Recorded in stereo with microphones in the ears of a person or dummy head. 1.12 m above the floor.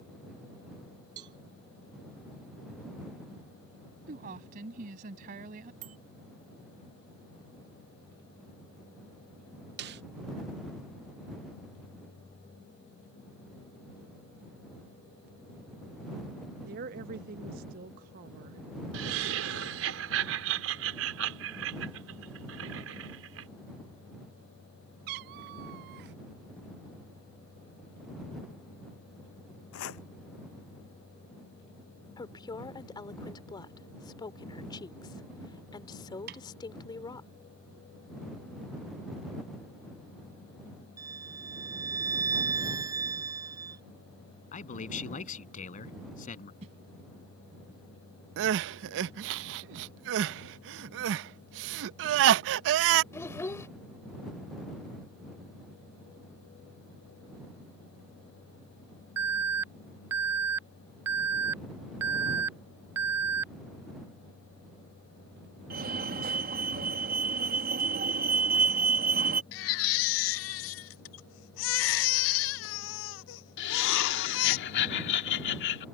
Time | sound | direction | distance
1.2 | a cowbell | 30° right (ahead or behind) | ?
4.1 | a woman speaking | 50° right (ahead or behind) | ?
5.8 | a bicycle bell | 40° right (ahead or behind) | ?
9.8 | a snare drum | 55° right (ahead or behind) | ?
16.6 | a woman speaking | 55° right (ahead or behind) | ?
18.9 | laughter | 65° right (ahead or behind) | ?
25.1 | a cat meowing | 45° right (ahead or behind) | ?
29.7 | chopping | 60° left (ahead or behind) | ?
32.2 | a woman speaking | 15° left (ahead or behind) | ?
36.3 | a snare drum | 60° right (ahead or behind) | ?
41.0 | a violin | 20° right (ahead or behind) | ?
44.5 | a man speaking | 30° left (ahead or behind) | ?
46.6 | a whoosh | 40° right (ahead or behind) | ?
48.4 | crying | 75° right (ahead or behind) | ?
53.1 | a child speaking | 10° left (ahead or behind) | ?
59.2 | an alarm | 15° right (ahead or behind) | ?
65.7 | a fire alarm | 45° right (ahead or behind) | ?
69.5 | a baby crying | 80° left | ?
73.6 | laughter | 70° left (ahead or behind) | ?